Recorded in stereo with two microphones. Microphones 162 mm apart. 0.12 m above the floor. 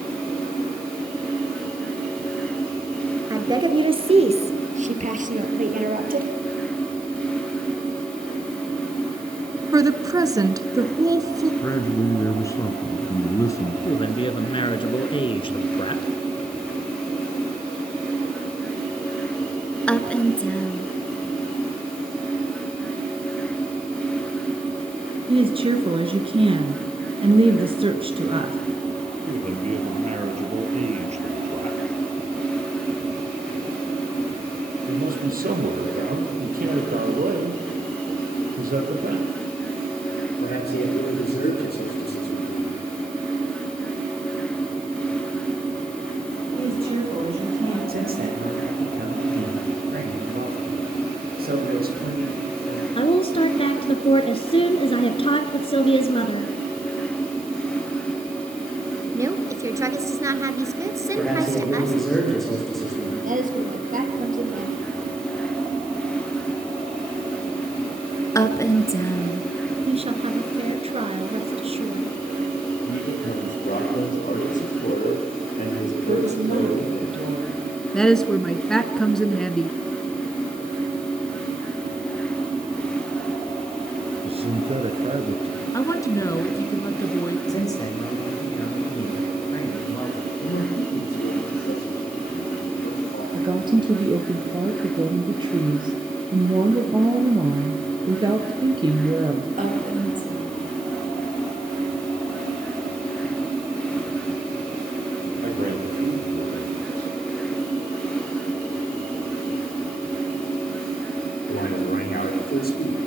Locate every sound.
3.3 s a woman speaking: 20° right (ahead or behind), 2 m; by 6.3 s 60° right (ahead or behind), 3.5 m
9.7 s a woman speaking: 25° right (ahead or behind), 1.1 m
11.6 s a man speaking: 20° left (ahead or behind), 1.7 m
13.8 s a man speaking: 35° left (ahead or behind), 1.2 m
19.9 s a woman speaking: 5° left (ahead or behind), 1.2 m
25.3 s a woman speaking: 35° right (ahead or behind), 1.6 m
29.3 s a man speaking: 45° right (ahead or behind), 2.5 m
34.9 s a man speaking: 60° right (ahead or behind), 4 m
40.4 s a man speaking: 70° left (ahead or behind), 9 m
46.5 s a woman speaking: 35° right (ahead or behind), 10 m
47.9 s a man speaking: 70° right (ahead or behind), 6.5 m
53.0 s a woman speaking: 35° left (ahead or behind), 1.2 m
59.1 s a woman speaking: 20° right (ahead or behind), 1.7 m
61.2 s a man speaking: centre (ahead or behind), 6 m
63.2 s a woman speaking: 55° right (ahead or behind), 4 m
68.3 s a woman speaking: 20° left (ahead or behind), 1.7 m
69.9 s a woman speaking: 40° right (ahead or behind), 1.9 m
72.8 s a man speaking: 50° left (ahead or behind), 7 m
76.1 s a woman speaking: 45° right (ahead or behind), 3.5 m
77.9 s a woman speaking: 5° left (ahead or behind), 1.1 m
84.2 s a man speaking: 40° right (ahead or behind), 1.5 m
85.7 s a woman speaking: 20° left (ahead or behind), 1.5 m
87.5 s a man speaking: 20° left (ahead or behind), 6.5 m
90.4 s a man speaking: 80° left, 5.5 m
93.3 s a woman speaking: 30° right (ahead or behind), 2 m
99.6 s a woman speaking: 50° right (ahead or behind), 9 m
105.4 s a man speaking: 60° right (ahead or behind), 7.5 m
111.5 s a man speaking: 70° left (ahead or behind), 5 m